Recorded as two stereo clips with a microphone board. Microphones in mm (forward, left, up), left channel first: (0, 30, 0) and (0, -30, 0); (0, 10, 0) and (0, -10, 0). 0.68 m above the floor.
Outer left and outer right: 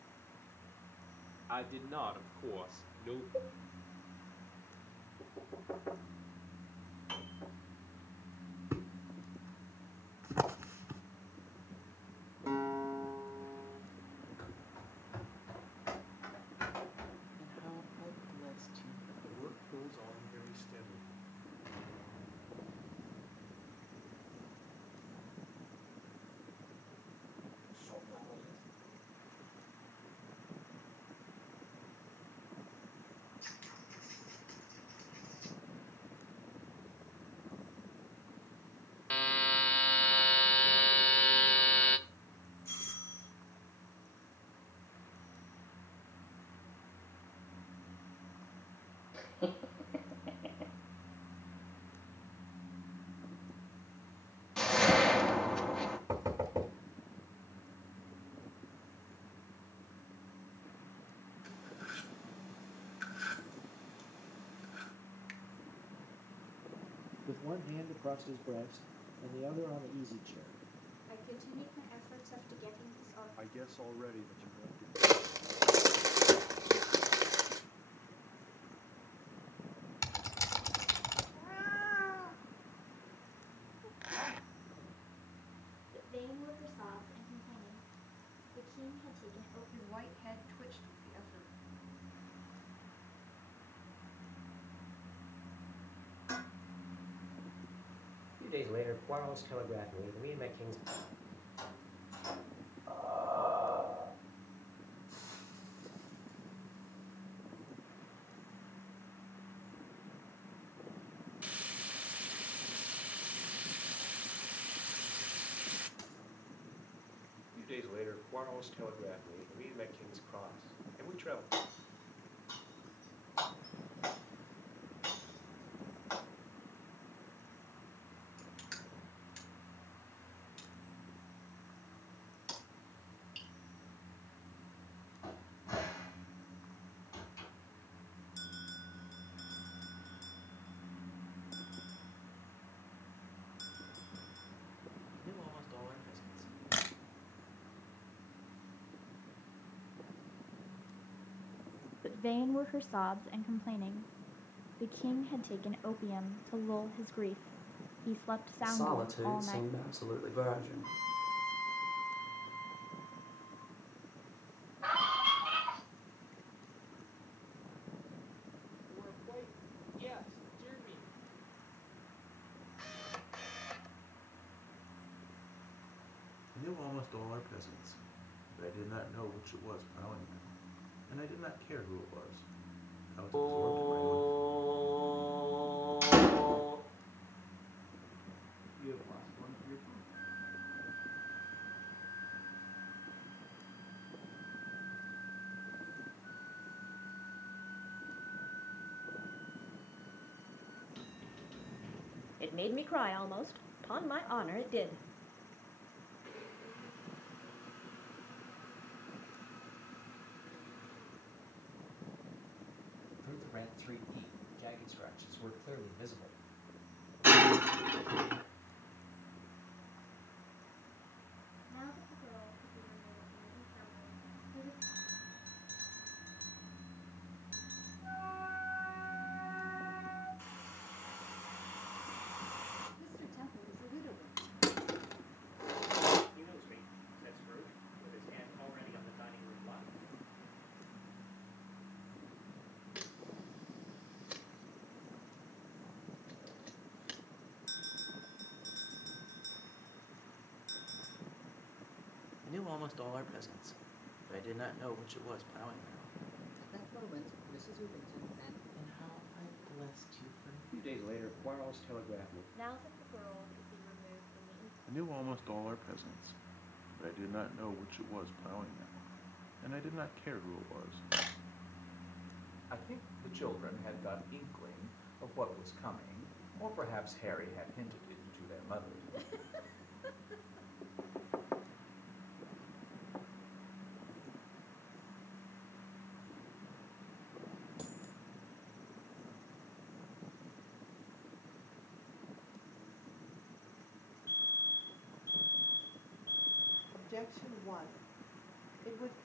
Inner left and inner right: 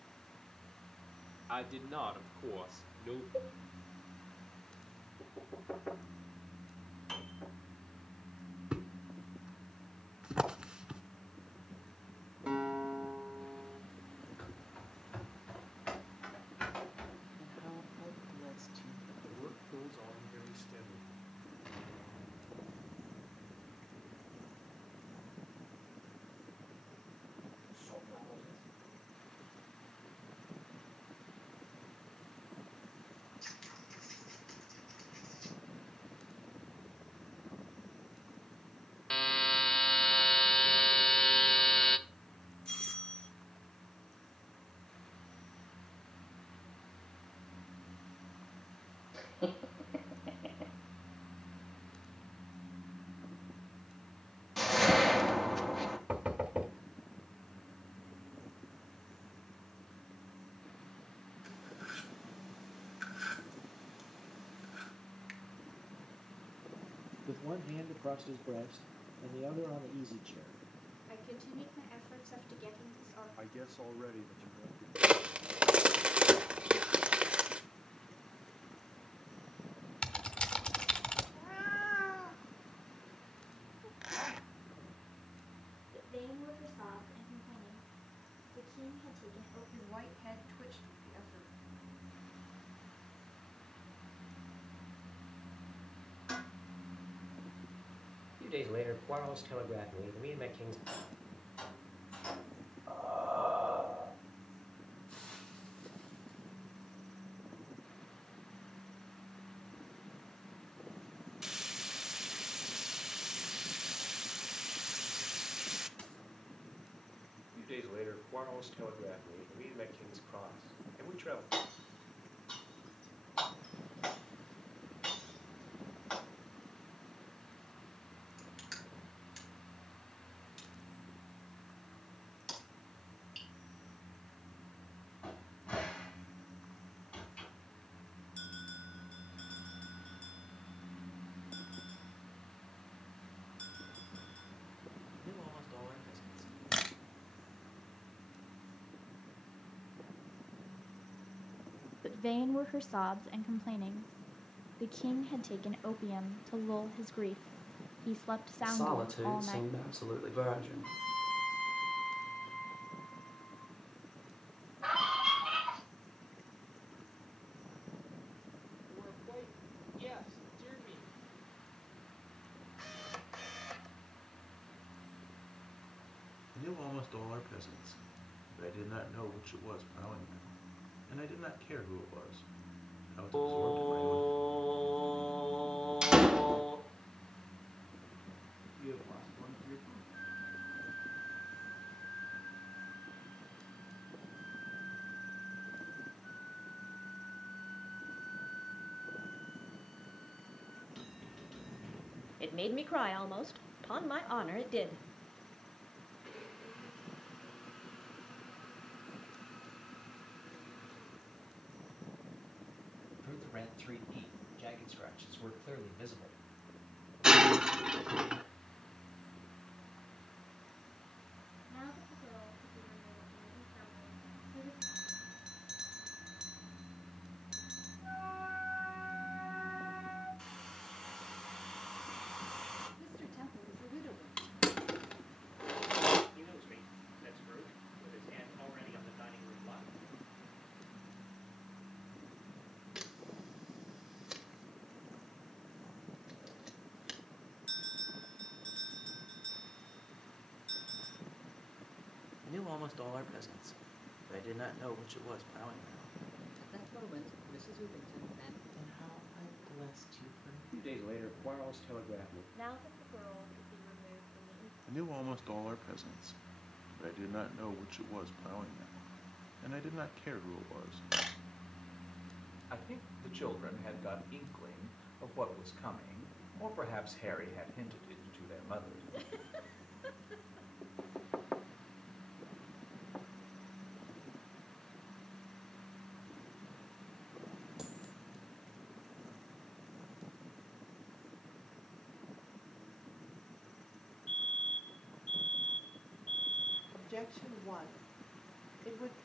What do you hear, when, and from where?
1.5 s a man speaking: 45° right (ahead or behind), 1.4 m; by 3.2 s centre (ahead or behind), 1.3 m
3.3 s a cowbell: 35° right (ahead or behind), 0.7 m
5.2 s knocking: 55° left (ahead or behind), 8.5 m
7.1 s a piano: 25° left (ahead or behind), 3 m
8.7 s a thud: 45° right (ahead or behind), 0.8 m
12.5 s a guitar: 55° right (ahead or behind), 1.3 m
14.4 s running footsteps: 70° left (ahead or behind), 3 m; by 17.2 s 50° left (ahead or behind), 4 m
17.4 s a woman speaking: 20° left (ahead or behind), 1.4 m
19.2 s a man speaking: 20° left (ahead or behind), 2.5 m
21.6 s an explosion: 50° left (ahead or behind), 1.6 m
27.7 s a man speaking: 5° right (ahead or behind), 4.5 m
33.4 s scissors: 30° left (ahead or behind), 3 m
39.1 s a buzzer: 25° left (ahead or behind), 0.6 m
42.6 s a doorbell: 50° left (ahead or behind), 7.5 m
49.1 s laughter: 20° left (ahead or behind), 1.3 m
54.6 s a whoosh: 10° left (ahead or behind), 1.1 m
56.1 s knocking: 75° right (ahead or behind), 1.5 m
61.4 s cutlery clinking: centre (ahead or behind), 2.5 m
65.3 s a finger snap: 5° left (ahead or behind), 1.3 m
67.3 s a man speaking: 45° right (ahead or behind), 0.9 m
71.1 s a woman speaking: 60° left (ahead or behind), 3 m
73.4 s a man speaking: 10° right (ahead or behind), 0.8 m
75.0 s a crack: 75° right (ahead or behind), 0.9 m
80.0 s typing on a keyboard: 60° left (ahead or behind), 0.7 m
81.3 s a cat meowing: 45° left (ahead or behind), 0.6 m
84.0 s a zipper: 20° right (ahead or behind), 0.6 m
85.9 s a woman speaking: 10° left (ahead or behind), 5.5 m
89.7 s a woman speaking: 10° left (ahead or behind), 4 m
96.3 s dishes clattering: 50° left (ahead or behind), 7 m
98.4 s a man speaking: 50° right (ahead or behind), 1.7 m
100.9 s a rattle: 80° left, 4 m
102.9 s breathing: 55° right (ahead or behind), 0.9 m
105.1 s a hiss: 70° left (ahead or behind), 5.5 m
111.4 s frying: 25° right (ahead or behind), 0.6 m
116.0 s a dropped coin: 85° left, 2.5 m
117.6 s a man speaking: 10° right (ahead or behind), 2 m
121.5 s hammering: 50° left (ahead or behind), 6 m
128.4 s crushing: 10° left (ahead or behind), 4 m
135.2 s a cupboard door: 75° left (ahead or behind), 3 m
138.4 s a bell: 75° left (ahead or behind), 2.5 m
145.2 s a man speaking: 15° left (ahead or behind), 2.5 m
146.7 s a camera shutter: 35° left (ahead or behind), 1.0 m
152.0 s a woman speaking: 30° left (ahead or behind), 0.6 m
158.6 s a man speaking: 65° left (ahead or behind), 2.5 m
160.8 s a trumpet: 75° left (ahead or behind), 4.5 m
164.8 s a scream: 10° right (ahead or behind), 2.5 m
168.9 s a woman speaking: 30° left (ahead or behind), 2.5 m
172.8 s a camera shutter: 10° left (ahead or behind), 0.7 m
176.6 s a man speaking: 55° left (ahead or behind), 2 m
183.3 s singing: 50° left (ahead or behind), 1.2 m
186.0 s a door slam: 40° right (ahead or behind), 1.4 m
188.8 s a man speaking: 45° left (ahead or behind), 1.4 m
190.1 s a flute: 65° left (ahead or behind), 3 m
196.2 s a flute: 55° left (ahead or behind), 1.4 m
200.9 s a bell: 10° left (ahead or behind), 2 m
202.4 s a woman speaking: 40° left (ahead or behind), 0.8 m
206.2 s a blender: 40° left (ahead or behind), 3 m
213.2 s a man speaking: 75° left (ahead or behind), 4 m
217.2 s breaking glass: 35° right (ahead or behind), 0.7 m
221.7 s a woman speaking: 60° left (ahead or behind), 8.5 m
224.8 s a bell: 35° right (ahead or behind), 0.7 m
228.0 s a flute: 30° right (ahead or behind), 2.5 m
230.4 s a hair dryer: 35° left (ahead or behind), 1.8 m
233.0 s a woman speaking: 60° left (ahead or behind), 8.5 m
234.4 s crushing: 60° left (ahead or behind), 1.2 m
236.3 s a man speaking: 75° left (ahead or behind), 7.5 m
242.9 s a camera shutter: 20° right (ahead or behind), 1.7 m
247.7 s a bell: 60° left (ahead or behind), 3 m
252.5 s a man speaking: centre (ahead or behind), 1.3 m
256.6 s a man speaking: 55° left (ahead or behind), 1.8 m
258.8 s a woman speaking: 15° left (ahead or behind), 4 m
260.7 s a man speaking: 15° left (ahead or behind), 1.2 m
262.5 s a woman speaking: 10° right (ahead or behind), 2 m
264.9 s a man speaking: 30° right (ahead or behind), 0.8 m
271.1 s a camera shutter: 20° right (ahead or behind), 2.5 m
272.7 s a man speaking: 55° left (ahead or behind), 2.5 m
279.1 s a giggle: 55° left (ahead or behind), 0.9 m
280.8 s knocking: 45° left (ahead or behind), 0.6 m
287.8 s a dropped coin: 25° right (ahead or behind), 1.6 m
294.3 s a fire alarm: 55° left (ahead or behind), 4.5 m
296.9 s a woman speaking: 55° left (ahead or behind), 2.5 m